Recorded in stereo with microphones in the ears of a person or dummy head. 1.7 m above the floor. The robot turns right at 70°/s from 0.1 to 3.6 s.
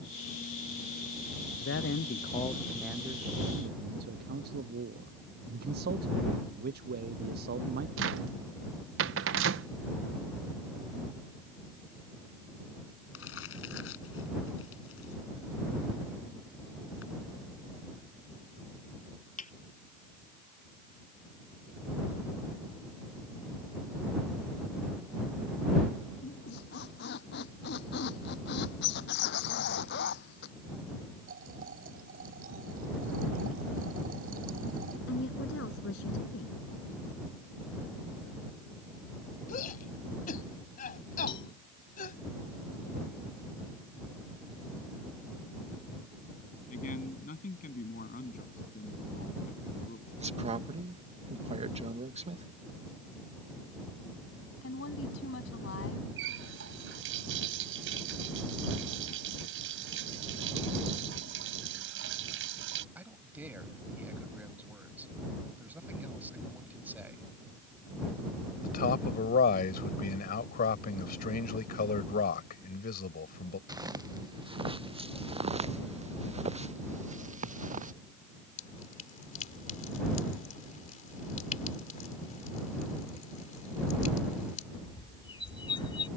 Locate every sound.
1.6 s a man speaking: 95° left; by 7.9 s 125° right
8.0 s a cupboard door: 75° right (ahead or behind)
13.1 s crumpling: 85° left
19.4 s a thud: 45° left (ahead or behind)
26.2 s a squeak: 65° left (ahead or behind)
31.3 s boiling: 55° right (ahead or behind)
35.1 s a woman speaking: 75° left (ahead or behind)
39.5 s a shout: 50° left (ahead or behind)
41.3 s a cowbell: 30° left (ahead or behind)
46.7 s a man speaking: 50° left (ahead or behind)
50.2 s a man speaking: 35° right (ahead or behind)
54.6 s a woman speaking: 80° left
56.2 s a running tap: 80° right
63.0 s a man speaking: 15° right (ahead or behind)
68.6 s a man speaking: 50° left (ahead or behind)
73.7 s footsteps: 20° right (ahead or behind); by 77.9 s 40° right (ahead or behind)
78.6 s dripping: 40° left (ahead or behind)
84.7 s a bird: 25° left (ahead or behind)